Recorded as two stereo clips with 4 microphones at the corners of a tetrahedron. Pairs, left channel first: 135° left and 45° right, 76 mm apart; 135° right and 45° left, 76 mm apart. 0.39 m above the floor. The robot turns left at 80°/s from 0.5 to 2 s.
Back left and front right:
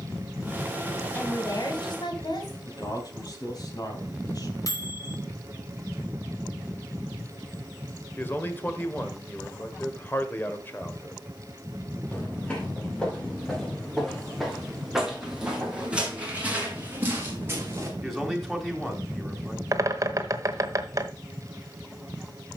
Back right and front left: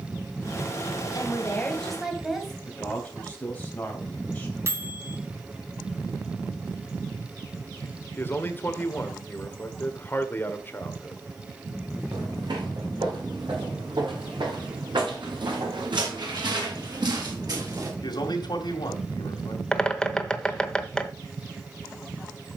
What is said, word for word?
And were theirs just like this? The dogs were still snarling. She is only twenty-one, he reflected, hardly out of childhood. He is only twenty-one, he reflected.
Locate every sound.
1.1 s a woman speaking: 160° right, 2 m; by 2.5 s 130° left, 2 m
2.6 s a man speaking: 160° left, 3 m
4.7 s a microwave: 100° left, 2 m
8.2 s a man speaking: straight behind, 1.5 m
12.1 s footsteps: 65° left, 4.5 m; by 17.9 s 10° left, 3.5 m
18.0 s a man speaking: 135° right, 2 m
19.7 s a bird: 55° right, 0.9 m